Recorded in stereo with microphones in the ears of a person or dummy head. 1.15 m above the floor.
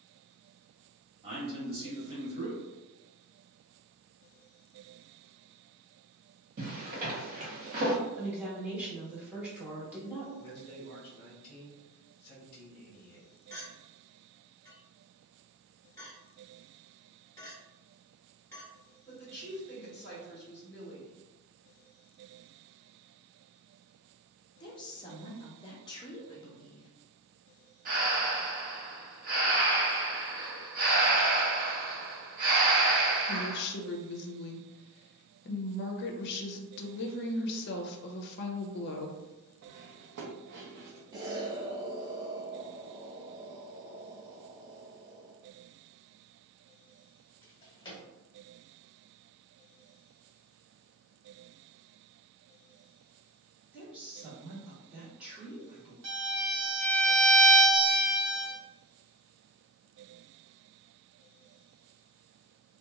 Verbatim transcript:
I intend to see the thing through. An examination of the first drawer did not... Wednesday, March nineteenth, seventeen eighty-eight. But the chief thing in ciphers was Millie. There's someone up that tree, I believe. Millie shivered visibly, and Margaret was just delivering herself of a final blow. There's someone up that tree, I believe.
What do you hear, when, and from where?
1.2 s a man speaking: 20° right (ahead or behind), 1.0 m
6.6 s a zipper: 45° right (ahead or behind), 0.9 m
8.1 s a woman speaking: 5° right (ahead or behind), 1.4 m
10.4 s a man speaking: 35° left (ahead or behind), 1.0 m
13.5 s a clink: 15° left (ahead or behind), 1.4 m
19.1 s a woman speaking: 5° left (ahead or behind), 1.5 m
24.6 s a woman speaking: 25° left (ahead or behind), 0.6 m
27.9 s breathing: 35° right (ahead or behind), 0.8 m
33.2 s a woman speaking: 60° left (ahead or behind), 0.5 m
39.6 s cutlery clinking: 60° right (ahead or behind), 0.6 m
41.1 s an explosion: 20° right (ahead or behind), 0.7 m
47.4 s a drawer: 25° left (ahead or behind), 0.8 m
53.7 s a woman speaking: 5° right (ahead or behind), 1.1 m
56.0 s a violin: 70° right (ahead or behind), 1.2 m